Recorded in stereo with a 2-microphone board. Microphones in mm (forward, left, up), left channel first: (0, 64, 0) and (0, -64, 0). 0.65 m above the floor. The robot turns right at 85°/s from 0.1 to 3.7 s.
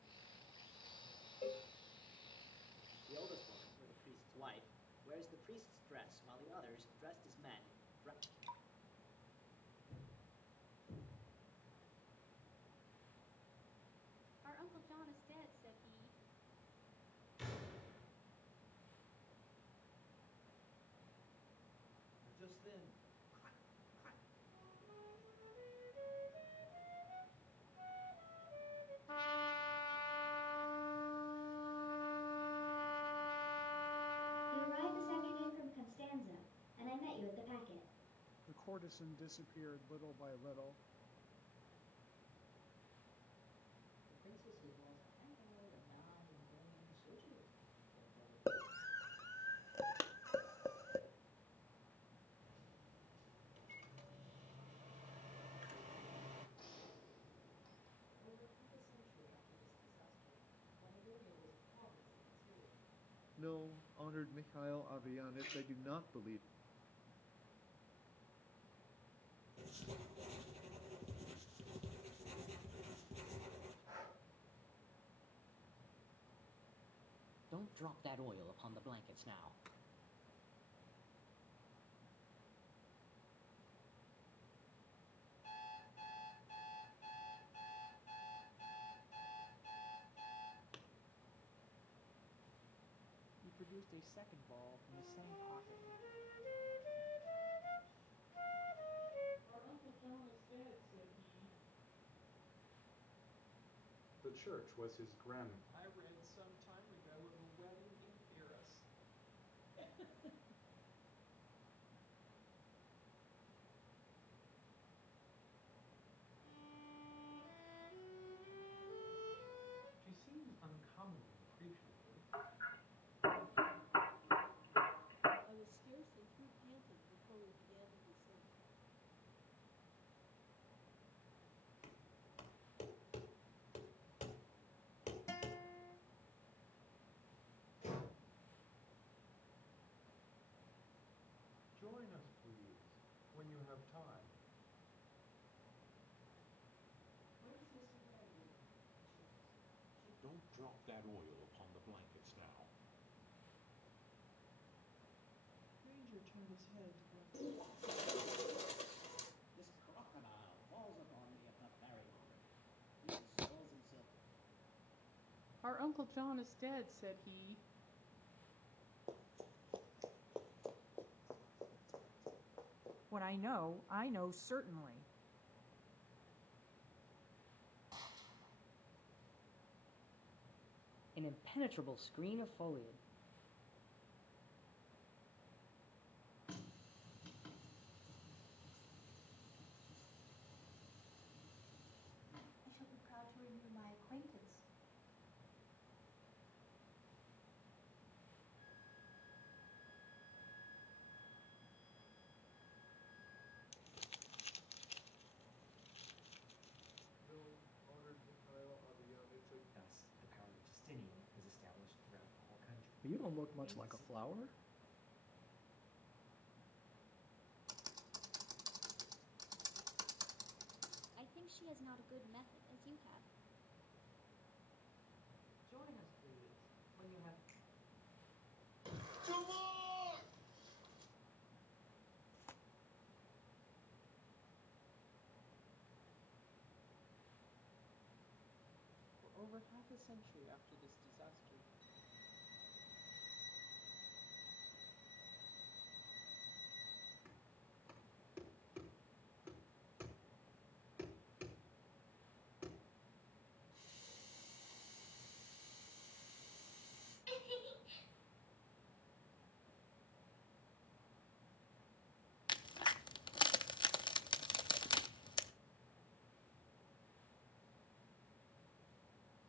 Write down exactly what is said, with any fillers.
The oldest woman, or the priest's wife, wears the priest's dress, while the others, dressed as men, Our Uncle John is dead, said he. Just then, crack, crack. You arrived this afternoon from Constanza, and I met you at the packet. The courtesan disappeared little by little. The princess was angry and not enjoying socialism. No, honored Mikhail Avianich, I do not believe. Don't drop that oil upon the blankets now. He produced a second ball from the same pocket. Our Uncle John is dead, said he. The church was his grand. I read some time ago of a wedding in Paris. She seems uncommonly appreciative. I was scarcely through panting before we began to descend. Join us, please, when you have time. Where's Mister Gagnon? Don't drop that oil upon the blankets now. Ranger turned his head to one side. This crocodile falls upon me at the very moment. He installs himself. Our Uncle John is dead, said he. What I know, I know certainly. An impenetrable screen of foliage. I shall be proud to renew my acquaintance. No, honored Mikhail Avianich. Thus, the power of Justinian was established throughout the whole country. You don't look much like a flower. I think she has not a good method, as you have. Join us, please, when you have... Come on! For over half a century after this disaster,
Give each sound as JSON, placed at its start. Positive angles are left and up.
{"t": 1.4, "sound": "a cowbell", "side_deg": 65, "distance_m": 1.0}
{"t": 3.1, "sound": "a man speaking", "azimuth_deg": -60, "distance_m": 2.0}
{"t": 8.2, "sound": "dripping", "side_deg": -35, "distance_m": 0.8}
{"t": 9.9, "sound": "a thud", "side_deg": 65, "distance_m": 8.0}
{"t": 14.4, "sound": "a woman speaking", "side_deg": -15, "distance_m": 2.0}
{"t": 17.4, "sound": "an explosion", "side_deg": 0, "distance_m": 7.0}
{"t": 22.2, "sound": "a man speaking", "side_deg": 15, "distance_m": 6.0}
{"t": 24.5, "sound": "a flute", "side_deg": -65, "distance_m": 1.4}
{"t": 29.1, "sound": "a trumpet", "side_deg": 35, "distance_m": 1.5}
{"t": 34.5, "sound": "a woman speaking", "side_deg": 80, "distance_m": 8.5}
{"t": 38.5, "sound": "a man speaking", "side_deg": 30, "distance_m": 0.5}
{"t": 44.1, "sound": "a man speaking", "side_deg": 80, "distance_m": 7.0}
{"t": 48.5, "sound": "a scream", "side_deg": 25, "distance_m": 1.0}
{"t": 50.0, "sound": "a clap", "side_deg": 20, "distance_m": 0.8}
{"t": 52.4, "sound": "a microwave", "side_deg": -75, "distance_m": 2.5}
{"t": 56.6, "sound": "a gunshot", "side_deg": 40, "distance_m": 7.0}
{"t": 58.1, "sound": "a woman speaking", "side_deg": 75, "distance_m": 10.0}
{"t": 63.4, "sound": "a man speaking", "side_deg": -10, "distance_m": 0.6}
{"t": 65.4, "sound": "a splash", "side_deg": 40, "distance_m": 8.0}
{"t": 69.6, "sound": "writing", "side_deg": -60, "distance_m": 4.5}
{"t": 73.9, "sound": "breathing", "side_deg": -25, "distance_m": 5.5}
{"t": 77.5, "sound": "a man speaking", "side_deg": -40, "distance_m": 0.8}
{"t": 79.7, "sound": "chopping", "side_deg": 0, "distance_m": 3.5}
{"t": 85.4, "sound": "an alarm clock", "side_deg": 70, "distance_m": 10.0}
{"t": 90.7, "sound": "a clap", "side_deg": -5, "distance_m": 1.4}
{"t": 93.4, "sound": "a man speaking", "side_deg": 30, "distance_m": 0.8}
{"t": 94.9, "sound": "a flute", "side_deg": 75, "distance_m": 1.1}
{"t": 99.5, "sound": "a woman speaking", "side_deg": 45, "distance_m": 9.5}
{"t": 104.2, "sound": "a man speaking", "side_deg": 25, "distance_m": 2.5}
{"t": 105.7, "sound": "a woman speaking", "side_deg": -30, "distance_m": 4.0}
{"t": 109.8, "sound": "a giggle", "side_deg": 50, "distance_m": 3.0}
{"t": 116.4, "sound": "a violin", "side_deg": 85, "distance_m": 4.0}
{"t": 120.0, "sound": "a man speaking", "side_deg": 10, "distance_m": 5.0}
{"t": 122.3, "sound": "hammering", "side_deg": 35, "distance_m": 3.0}
{"t": 125.5, "sound": "a woman speaking", "side_deg": -50, "distance_m": 1.7}
{"t": 131.8, "sound": "knocking", "side_deg": 70, "distance_m": 2.5}
{"t": 135.3, "sound": "a guitar", "side_deg": 25, "distance_m": 1.5}
{"t": 137.8, "sound": "a door slam", "side_deg": 65, "distance_m": 7.0}
{"t": 141.8, "sound": "a man speaking", "side_deg": 10, "distance_m": 3.5}
{"t": 147.4, "sound": "a woman speaking", "side_deg": 45, "distance_m": 6.5}
{"t": 150.2, "sound": "a man speaking", "side_deg": -55, "distance_m": 1.5}
{"t": 155.8, "sound": "a woman speaking", "side_deg": -70, "distance_m": 3.5}
{"t": 157.3, "sound": "a bird", "side_deg": 60, "distance_m": 2.0}
{"t": 159.6, "sound": "a man speaking", "side_deg": 50, "distance_m": 1.6}
{"t": 163.1, "sound": "writing", "side_deg": -10, "distance_m": 0.5}
{"t": 165.6, "sound": "a woman speaking", "side_deg": -25, "distance_m": 0.7}
{"t": 169.1, "sound": "running footsteps", "side_deg": -60, "distance_m": 1.2}
{"t": 173.1, "sound": "a woman speaking", "side_deg": -20, "distance_m": 0.5}
{"t": 177.9, "sound": "a gunshot", "side_deg": -35, "distance_m": 1.4}
{"t": 181.2, "sound": "a man speaking", "side_deg": 45, "distance_m": 0.8}
{"t": 186.5, "sound": "a running tap", "side_deg": 10, "distance_m": 6.5}
{"t": 192.7, "sound": "a woman speaking", "side_deg": 20, "distance_m": 4.0}
{"t": 198.6, "sound": "a flute", "side_deg": 75, "distance_m": 10.0}
{"t": 203.7, "sound": "crumpling", "side_deg": 55, "distance_m": 0.5}
{"t": 207.2, "sound": "a man speaking", "side_deg": 25, "distance_m": 2.5}
{"t": 209.7, "sound": "a man speaking", "side_deg": -10, "distance_m": 4.0}
{"t": 213.0, "sound": "a man speaking", "side_deg": 5, "distance_m": 0.8}
{"t": 217.7, "sound": "typing on a keyboard", "side_deg": -30, "distance_m": 1.0}
{"t": 221.2, "sound": "a woman speaking", "side_deg": -45, "distance_m": 0.8}
{"t": 225.7, "sound": "a man speaking", "side_deg": 30, "distance_m": 4.5}
{"t": 227.5, "sound": "a finger snap", "side_deg": 50, "distance_m": 10.0}
{"t": 228.8, "sound": "a shout", "side_deg": -40, "distance_m": 3.5}
{"t": 232.3, "sound": "tearing paper", "side_deg": 20, "distance_m": 0.5}
{"t": 239.2, "sound": "a woman speaking", "side_deg": -40, "distance_m": 1.4}
{"t": 241.8, "sound": "a violin", "side_deg": 45, "distance_m": 10.0}
{"t": 247.2, "sound": "knocking", "side_deg": -15, "distance_m": 4.0}
{"t": 253.7, "sound": "a running tap", "side_deg": 30, "distance_m": 7.5}
{"t": 257.3, "sound": "a giggle", "side_deg": 75, "distance_m": 6.0}
{"t": 262.5, "sound": "a crack", "side_deg": 40, "distance_m": 0.6}